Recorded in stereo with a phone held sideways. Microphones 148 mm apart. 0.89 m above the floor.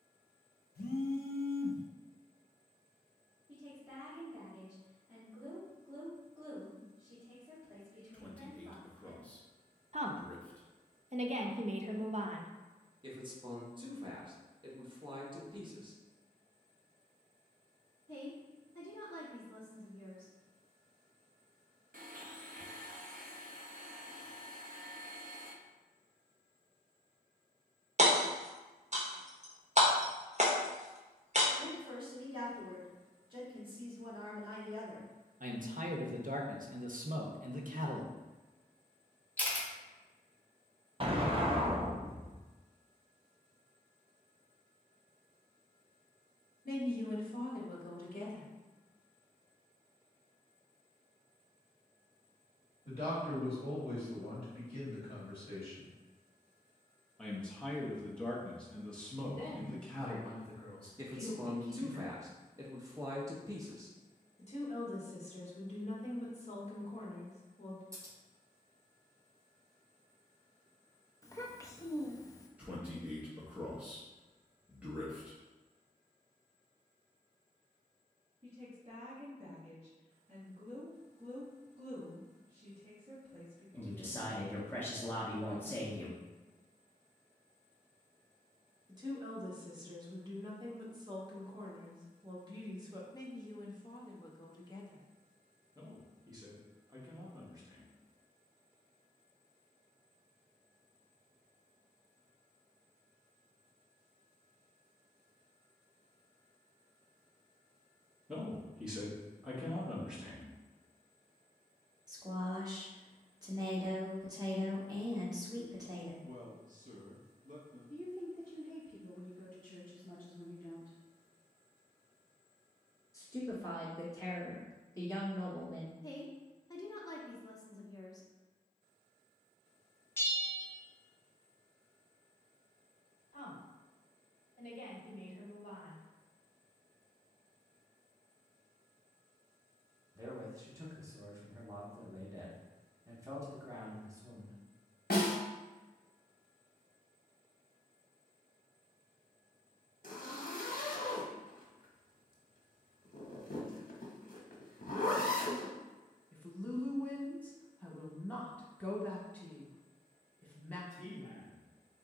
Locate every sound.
0.8 s a phone buzzing: 85° left, 0.7 m
3.5 s a woman speaking: 10° right (ahead or behind), 1.9 m
8.1 s a man speaking: 10° left (ahead or behind), 0.9 m
9.9 s a woman speaking: 50° right (ahead or behind), 0.5 m
13.0 s a man speaking: 30° right (ahead or behind), 0.9 m
18.1 s a woman speaking: 25° left (ahead or behind), 1.7 m
21.9 s a blender: 65° right (ahead or behind), 0.5 m
28.0 s hammering: 50° right (ahead or behind), 0.8 m
31.6 s a woman speaking: 30° right (ahead or behind), 1.5 m
35.4 s a man speaking: 60° right (ahead or behind), 0.6 m
39.4 s a camera shutter: 10° left (ahead or behind), 0.8 m
41.0 s an explosion: 35° right (ahead or behind), 0.7 m
46.6 s a woman speaking: 65° left (ahead or behind), 1.3 m
52.9 s a man speaking: 35° left (ahead or behind), 1.9 m
57.2 s a man speaking: 5° left (ahead or behind), 0.7 m
59.2 s a man speaking: 25° right (ahead or behind), 1.7 m
61.0 s a man speaking: 20° right (ahead or behind), 0.6 m
64.4 s a woman speaking: 45° left (ahead or behind), 1.3 m
67.9 s scissors: 20° right (ahead or behind), 1.0 m
71.2 s a child speaking: 20° left (ahead or behind), 0.6 m
72.6 s a man speaking: 10° right (ahead or behind), 0.8 m
78.4 s a woman speaking: 50° right (ahead or behind), 1.6 m
83.7 s a man speaking: 15° left (ahead or behind), 0.8 m
88.9 s a woman speaking: 25° right (ahead or behind), 1.1 m
93.1 s a woman speaking: 25° left (ahead or behind), 0.9 m
95.8 s a man speaking: 25° right (ahead or behind), 1.2 m
108.3 s a man speaking: 5° right (ahead or behind), 1.5 m
112.1 s a woman speaking: 25° right (ahead or behind), 1.1 m
116.2 s a man speaking: 55° right (ahead or behind), 1.3 m
117.9 s a woman speaking: 60° left (ahead or behind), 1.1 m
123.1 s a woman speaking: 20° left (ahead or behind), 1.6 m
126.0 s a woman speaking: 25° left (ahead or behind), 0.6 m
130.2 s a bell: 15° left (ahead or behind), 0.5 m
133.3 s a woman speaking: 60° left (ahead or behind), 1.8 m
140.2 s a man speaking: 20° right (ahead or behind), 1.0 m
145.1 s a snare drum: 80° left, 1.2 m
150.0 s a zipper: 65° left (ahead or behind), 0.8 m
156.3 s a woman speaking: 10° left (ahead or behind), 1.0 m
160.9 s a man speaking: 40° left (ahead or behind), 1.2 m